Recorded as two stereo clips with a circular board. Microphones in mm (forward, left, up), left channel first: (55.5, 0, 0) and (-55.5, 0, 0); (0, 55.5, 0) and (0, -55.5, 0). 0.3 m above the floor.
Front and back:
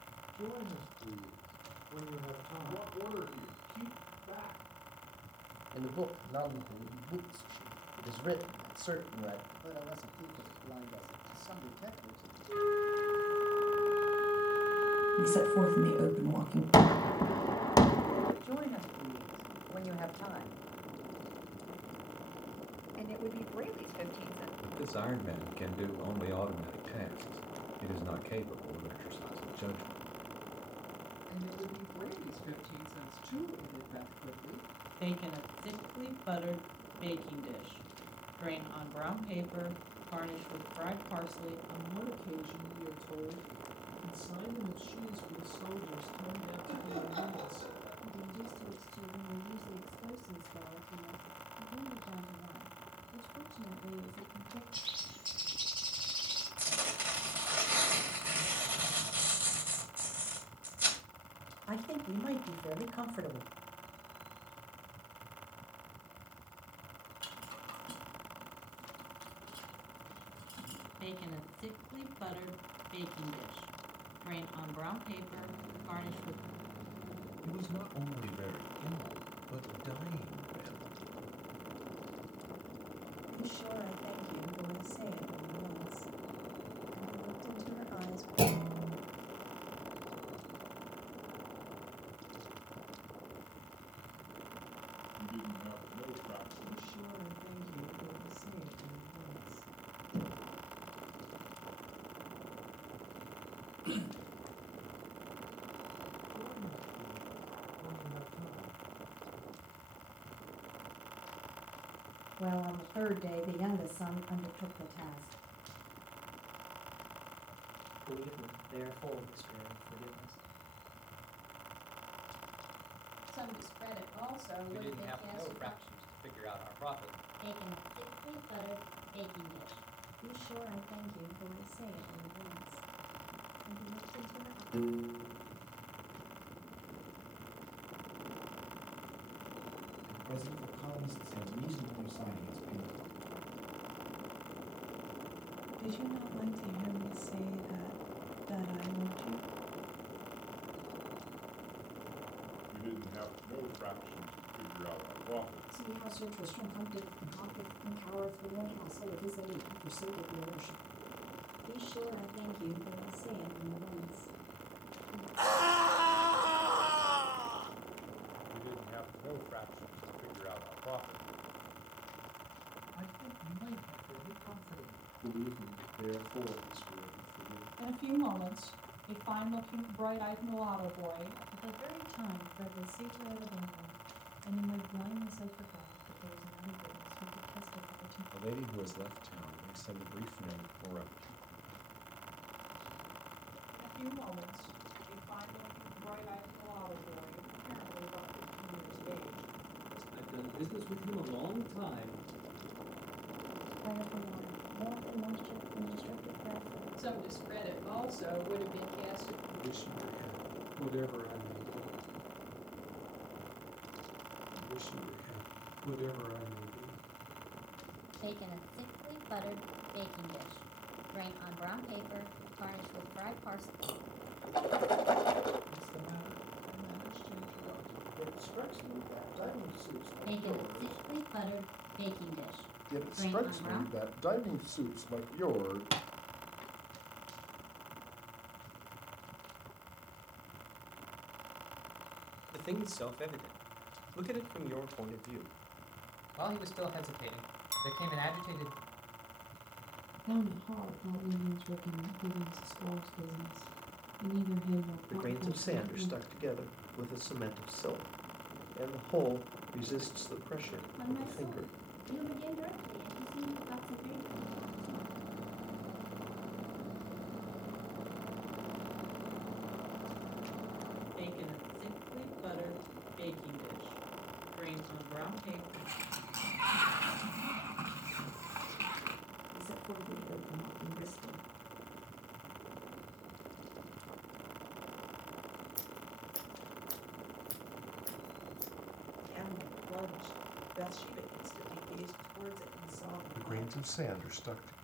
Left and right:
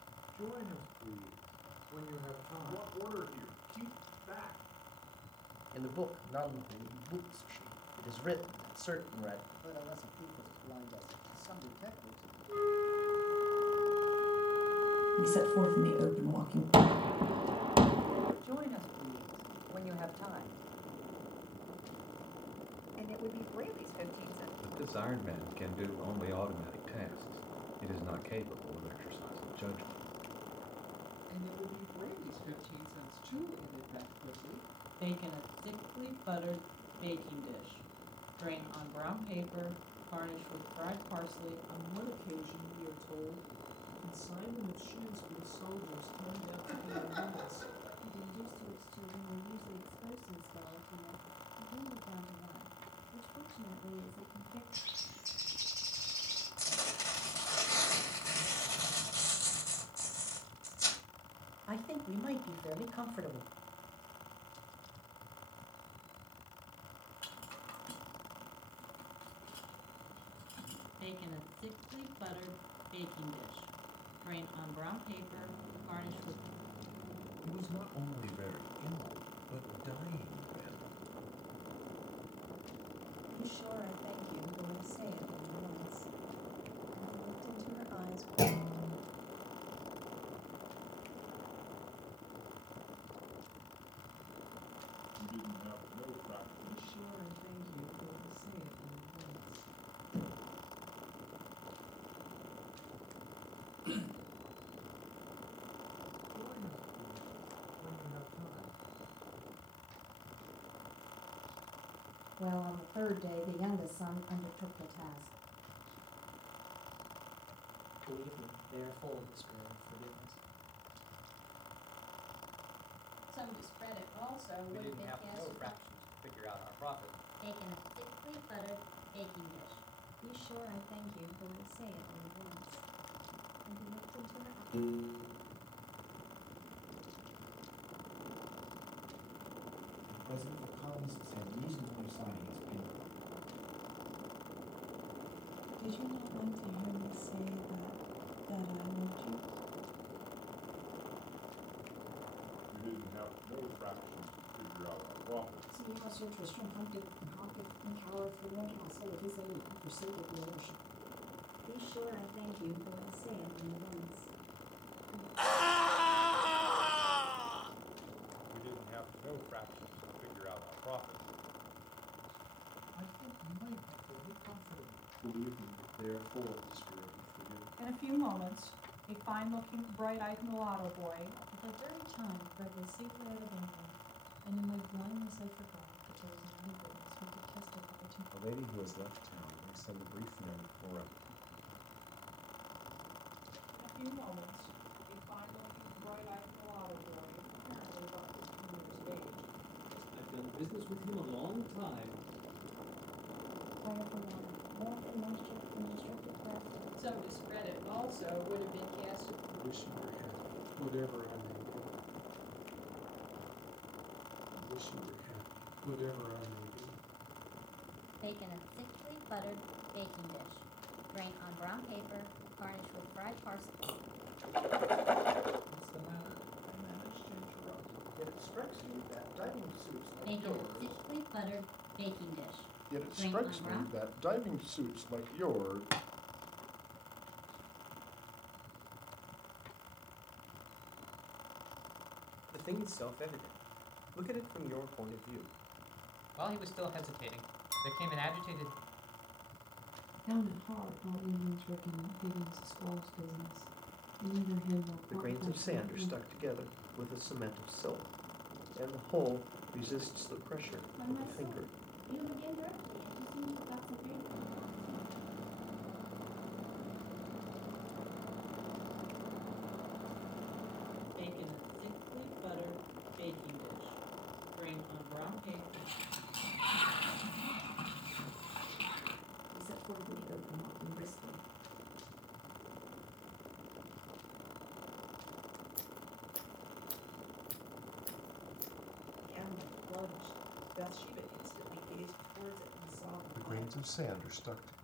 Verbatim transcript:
Join us, please, when you have time. What order is deep back? In the book, Namhu Butsushi, it is written that certain right. But unless a thief has blind us to some detectives. He set forth in the open, walking. Join us, please, when you have time. And it would be Brayley's fifteen cents. This Iron Man can do only automatic tasks. It is not capable of exercising judgment. And it would be Brady's fifteen cents too if it back quickly. Bake in a thickly buttered baking dish. Drain on brown paper, garnish with fried parsley. On one occasion, we are told, consign them with cheese for the soldiers turned out to be meals. Dangerous to its children were usually exposed to this battlefield and then lived down to one, which fortunately is a complete. I think we might be fairly comfortable. Bake in a thickly buttered baking dish. Drain on brown paper, garnish with. He was not only very ill, but dying then. Be sure I thank you when I say it only once. And I looked into her eyes with Well, on the third day, the youngest son undertook the task. Believe me, they are full of despair and forgiveness. Some discredit also. We didn't have to know fractions to figure out our profit. Bake in a thickly buttered baking dish. Be sure I thank you for what I say it in advance. And he looked into her eyes. As if the colonists had reasonable science being. Did you not want to hear me say that, that I loved you? We didn't have no fractions to figure out our profit. See how Sir Tristram hunted and conquered and cowered for one castle of his aid and forsaken the ownership. Be sure I thank you for what I say it in advance. We didn't have no fractions. Profit. I think we might have very comfortable. Believe me, they are full of despair and forgiveness. In a few moments, a fine-looking, bright-eyed mulatto boy, at the very time that the Satan out of England, and in my blindness I forgot that there was another witness who could testify to. A lady who has left town may send a brief note or a. In a few moments, a fine-looking, bright-eyed mulatto boy, apparently about fifteen years of age. Done business with him a long time. Some discredit also would have been cast at wish you were happy, whatever I may do. Wish you were happy, whatever I may do. Bake in a thickly buttered baking dish. Drain on brown paper, garnish with fried parsley. What's the matter? I managed to interrupt. It strikes me that diving suits like yours. Bake in a thickly buttered baking dish. It strikes me that diving suits like yours. The thing is self-evident. Look at it from your point of view. While he was still hesitating, there came an agitated. Down at Hall, while Williams working in Higgins' Squall's business. The grains of sand are stuck together with a cement of silk, and the whole resists the pressure of the finger. You begin directly. You see, that's a very Bake in a thickly buttered baking dish. Drain on brown paper. Except for the open walking briskly. Bathsheba instantly gazed towards it and saw the grains of sand are stuck together.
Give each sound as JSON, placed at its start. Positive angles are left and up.
{"t": 0.3, "sound": "a man speaking", "azimuth_deg": -155, "distance_m": 3.5}
{"t": 2.6, "sound": "a man speaking", "azimuth_deg": -175, "distance_m": 3.0}
{"t": 5.7, "sound": "a man speaking", "azimuth_deg": 170, "distance_m": 1.3}
{"t": 9.6, "sound": "a man speaking", "azimuth_deg": 140, "distance_m": 1.5}
{"t": 12.5, "sound": "a flute", "azimuth_deg": -60, "distance_m": 1.4}
{"t": 15.2, "sound": "a woman speaking", "azimuth_deg": -110, "distance_m": 5.0}
{"t": 16.7, "sound": "a gunshot", "azimuth_deg": -55, "distance_m": 0.5}
{"t": 18.4, "sound": "a man speaking", "azimuth_deg": -50, "distance_m": 1.3}
{"t": 23.0, "sound": "a woman speaking", "azimuth_deg": 55, "distance_m": 0.9}
{"t": 24.6, "sound": "a man speaking", "azimuth_deg": -35, "distance_m": 1.0}
{"t": 31.3, "sound": "a woman speaking", "azimuth_deg": -60, "distance_m": 3.5}
{"t": 35.0, "sound": "a woman speaking", "azimuth_deg": -100, "distance_m": 1.5}
{"t": 41.7, "sound": "a woman speaking", "azimuth_deg": -155, "distance_m": 3.0}
{"t": 46.7, "sound": "laughter", "azimuth_deg": 175, "distance_m": 3.5}
{"t": 48.0, "sound": "a woman speaking", "azimuth_deg": 140, "distance_m": 1.6}
{"t": 54.7, "sound": "a bird", "azimuth_deg": -150, "distance_m": 2.5}
{"t": 56.6, "sound": "tearing paper", "azimuth_deg": 120, "distance_m": 1.8}
{"t": 61.7, "sound": "a man speaking", "azimuth_deg": -155, "distance_m": 1.5}
{"t": 67.2, "sound": "a rattle", "azimuth_deg": 155, "distance_m": 2.0}
{"t": 71.0, "sound": "a woman speaking", "azimuth_deg": -95, "distance_m": 2.0}
{"t": 75.3, "sound": "a microwave", "azimuth_deg": -110, "distance_m": 4.0}
{"t": 77.4, "sound": "a man speaking", "azimuth_deg": 65, "distance_m": 1.6}
{"t": 83.3, "sound": "a woman speaking", "azimuth_deg": -45, "distance_m": 1.3}
{"t": 88.4, "sound": "a clunk", "azimuth_deg": 145, "distance_m": 0.9}
{"t": 95.2, "sound": "a man speaking", "azimuth_deg": -110, "distance_m": 5.0}
{"t": 96.6, "sound": "a woman speaking", "azimuth_deg": -130, "distance_m": 2.5}
{"t": 100.1, "sound": "knocking", "azimuth_deg": -175, "distance_m": 2.5}
{"t": 103.8, "sound": "throat clearing", "azimuth_deg": -140, "distance_m": 1.1}
{"t": 106.3, "sound": "a man speaking", "azimuth_deg": -150, "distance_m": 3.5}
{"t": 112.4, "sound": "a woman speaking", "azimuth_deg": -110, "distance_m": 1.5}
{"t": 118.1, "sound": "a man speaking", "azimuth_deg": -105, "distance_m": 2.5}
{"t": 123.3, "sound": "a woman speaking", "azimuth_deg": 145, "distance_m": 2.0}
{"t": 124.7, "sound": "a man speaking", "azimuth_deg": 70, "distance_m": 1.2}
{"t": 127.4, "sound": "a woman speaking", "azimuth_deg": 175, "distance_m": 4.0}
{"t": 130.2, "sound": "a woman speaking", "azimuth_deg": -170, "distance_m": 1.6}
{"t": 134.7, "sound": "a piano", "azimuth_deg": 95, "distance_m": 1.4}
{"t": 140.1, "sound": "a man speaking", "azimuth_deg": -105, "distance_m": 5.5}
{"t": 145.8, "sound": "a woman speaking", "azimuth_deg": 100, "distance_m": 2.0}
{"t": 152.7, "sound": "a man speaking", "azimuth_deg": -95, "distance_m": 1.4}
{"t": 155.7, "sound": "a woman speaking", "azimuth_deg": -55, "distance_m": 3.5}
{"t": 161.7, "sound": "a woman speaking", "azimuth_deg": -165, "distance_m": 3.5}
{"t": 165.4, "sound": "a scream", "azimuth_deg": 165, "distance_m": 1.0}
{"t": 168.5, "sound": "a man speaking", "azimuth_deg": 30, "distance_m": 1.1}
{"t": 172.9, "sound": "a man speaking", "azimuth_deg": -110, "distance_m": 2.5}
{"t": 175.2, "sound": "a man speaking", "azimuth_deg": 170, "distance_m": 2.5}
{"t": 177.8, "sound": "a woman speaking", "azimuth_deg": -165, "distance_m": 2.0}
{"t": 181.5, "sound": "a woman speaking", "azimuth_deg": -110, "distance_m": 1.6}
{"t": 188.3, "sound": "a man speaking", "azimuth_deg": 90, "distance_m": 0.9}
{"t": 193.7, "sound": "a woman speaking", "azimuth_deg": -90, "distance_m": 5.0}
{"t": 200.1, "sound": "a man speaking", "azimuth_deg": -110, "distance_m": 4.0}
{"t": 203.8, "sound": "a woman speaking", "azimuth_deg": -95, "distance_m": 4.5}
{"t": 207.0, "sound": "a woman speaking", "azimuth_deg": -80, "distance_m": 3.5}
{"t": 209.5, "sound": "a man speaking", "azimuth_deg": -55, "distance_m": 3.0}
{"t": 214.6, "sound": "a man speaking", "azimuth_deg": -55, "distance_m": 3.0}
{"t": 218.2, "sound": "a woman speaking", "azimuth_deg": 140, "distance_m": 1.3}
{"t": 223.8, "sound": "a whoosh", "azimuth_deg": 15, "distance_m": 1.2}
{"t": 225.7, "sound": "a man speaking", "azimuth_deg": -155, "distance_m": 2.0}
{"t": 228.2, "sound": "a man speaking", "azimuth_deg": -170, "distance_m": 3.5}
{"t": 230.2, "sound": "a woman speaking", "azimuth_deg": -125, "distance_m": 3.5}
{"t": 232.9, "sound": "a man speaking", "azimuth_deg": -15, "distance_m": 1.0}
{"t": 235.9, "sound": "tapping", "azimuth_deg": -160, "distance_m": 1.0}
{"t": 242.5, "sound": "a man speaking", "azimuth_deg": 95, "distance_m": 1.0}
{"t": 246.4, "sound": "a man speaking", "azimuth_deg": 15, "distance_m": 1.5}
{"t": 247.7, "sound": "a clink", "azimuth_deg": -135, "distance_m": 1.2}
{"t": 250.2, "sound": "a woman speaking", "azimuth_deg": 175, "distance_m": 2.0}
{"t": 255.1, "sound": "a man speaking", "azimuth_deg": -45, "distance_m": 0.9}
{"t": 260.7, "sound": "a woman speaking", "azimuth_deg": -95, "distance_m": 4.5}
{"t": 264.3, "sound": "a microwave", "azimuth_deg": 165, "distance_m": 1.6}
{"t": 271.2, "sound": "a woman speaking", "azimuth_deg": -90, "distance_m": 5.0}
{"t": 275.7, "sound": "a sliding door", "azimuth_deg": 120, "distance_m": 0.9}
{"t": 279.5, "sound": "a woman speaking", "azimuth_deg": -115, "distance_m": 3.0}
{"t": 285.8, "sound": "scissors", "azimuth_deg": -55, "distance_m": 3.5}
{"t": 289.2, "sound": "a woman speaking", "azimuth_deg": -90, "distance_m": 5.0}
{"t": 293.4, "sound": "a man speaking", "azimuth_deg": 50, "distance_m": 1.2}